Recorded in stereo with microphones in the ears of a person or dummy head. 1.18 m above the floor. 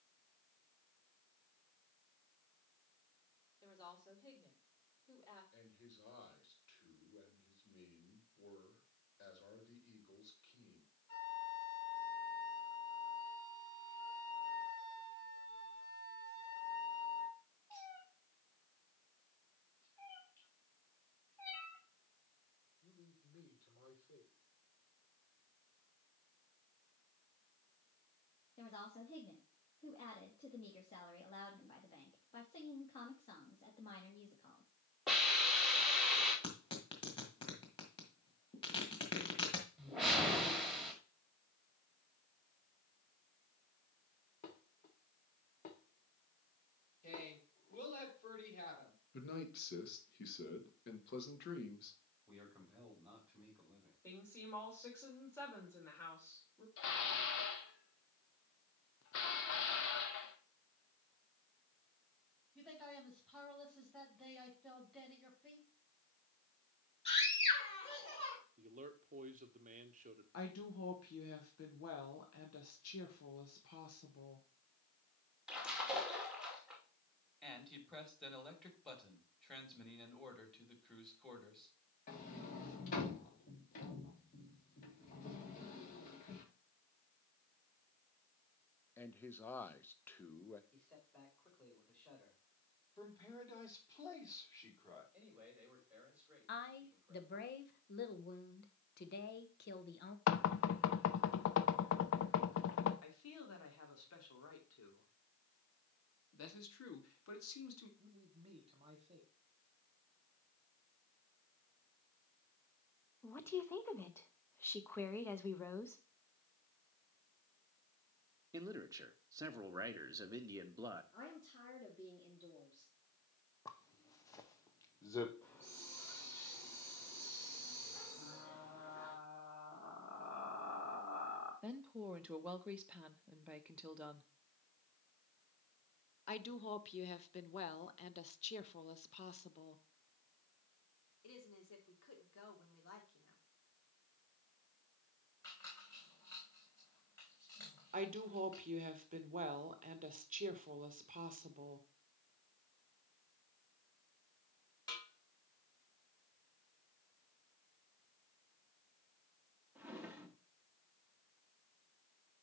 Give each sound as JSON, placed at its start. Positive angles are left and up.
{"t": 3.6, "sound": "a woman speaking", "side_deg": 15, "distance_m": 3.0}
{"t": 5.5, "sound": "a man speaking", "side_deg": 60, "distance_m": 4.5}
{"t": 11.1, "sound": "a flute", "side_deg": 30, "distance_m": 6.0}
{"t": 17.7, "sound": "a cat meowing", "side_deg": 15, "distance_m": 3.0}
{"t": 22.8, "sound": "a man speaking", "side_deg": 65, "distance_m": 4.5}
{"t": 28.6, "sound": "a woman speaking", "side_deg": 30, "distance_m": 2.0}
{"t": 35.1, "sound": "a hiss", "side_deg": 0, "distance_m": 4.0}
{"t": 36.4, "sound": "tearing paper", "side_deg": 30, "distance_m": 1.5}
{"t": 39.8, "sound": "a whoosh", "side_deg": -5, "distance_m": 2.0}
{"t": 44.4, "sound": "dishes clattering", "side_deg": 40, "distance_m": 1.7}
{"t": 47.0, "sound": "a woman speaking", "side_deg": 45, "distance_m": 4.5}
{"t": 49.1, "sound": "a man speaking", "side_deg": 50, "distance_m": 1.8}
{"t": 52.3, "sound": "a man speaking", "side_deg": -10, "distance_m": 4.0}
{"t": 54.0, "sound": "a woman speaking", "side_deg": 15, "distance_m": 4.0}
{"t": 56.8, "sound": "dishes clattering", "side_deg": 75, "distance_m": 1.4}
{"t": 62.5, "sound": "a man speaking", "side_deg": 0, "distance_m": 3.0}
{"t": 67.0, "sound": "a scream", "side_deg": 30, "distance_m": 6.0}
{"t": 68.6, "sound": "a man speaking", "side_deg": -40, "distance_m": 0.8}
{"t": 70.3, "sound": "a woman speaking", "side_deg": 75, "distance_m": 1.5}
{"t": 75.5, "sound": "a splash", "side_deg": -5, "distance_m": 2.5}
{"t": 77.4, "sound": "a man speaking", "side_deg": 0, "distance_m": 2.5}
{"t": 82.1, "sound": "a sliding door", "side_deg": 40, "distance_m": 2.5}
{"t": 89.0, "sound": "a man speaking", "side_deg": 10, "distance_m": 0.7}
{"t": 90.7, "sound": "a man speaking", "side_deg": 5, "distance_m": 3.5}
{"t": 93.0, "sound": "a man speaking", "side_deg": 15, "distance_m": 2.5}
{"t": 95.1, "sound": "a man speaking", "side_deg": -5, "distance_m": 4.5}
{"t": 96.5, "sound": "a woman speaking", "side_deg": 50, "distance_m": 1.1}
{"t": 100.3, "sound": "knocking", "side_deg": 70, "distance_m": 0.7}
{"t": 103.0, "sound": "a man speaking", "side_deg": 85, "distance_m": 3.0}
{"t": 106.3, "sound": "a man speaking", "side_deg": 85, "distance_m": 1.8}
{"t": 108.0, "sound": "a man speaking", "side_deg": -30, "distance_m": 1.8}
{"t": 113.2, "sound": "a woman speaking", "side_deg": 15, "distance_m": 0.9}
{"t": 118.5, "sound": "a man speaking", "side_deg": -20, "distance_m": 0.7}
{"t": 121.1, "sound": "a woman speaking", "side_deg": 20, "distance_m": 2.5}
{"t": 123.7, "sound": "a zipper", "side_deg": 15, "distance_m": 0.8}
{"t": 125.4, "sound": "a hiss", "side_deg": 15, "distance_m": 1.7}
{"t": 128.2, "sound": "frying", "side_deg": 50, "distance_m": 5.0}
{"t": 131.6, "sound": "a woman speaking", "side_deg": -10, "distance_m": 0.6}
{"t": 136.3, "sound": "a woman speaking", "side_deg": 35, "distance_m": 0.8}
{"t": 141.2, "sound": "a woman speaking", "side_deg": 80, "distance_m": 3.0}
{"t": 145.4, "sound": "a squeak", "side_deg": 20, "distance_m": 5.5}
{"t": 147.9, "sound": "a woman speaking", "side_deg": -40, "distance_m": 1.0}
{"t": 154.9, "sound": "a snare drum", "side_deg": 20, "distance_m": 3.5}
{"t": 159.8, "sound": "a drawer", "side_deg": -10, "distance_m": 0.9}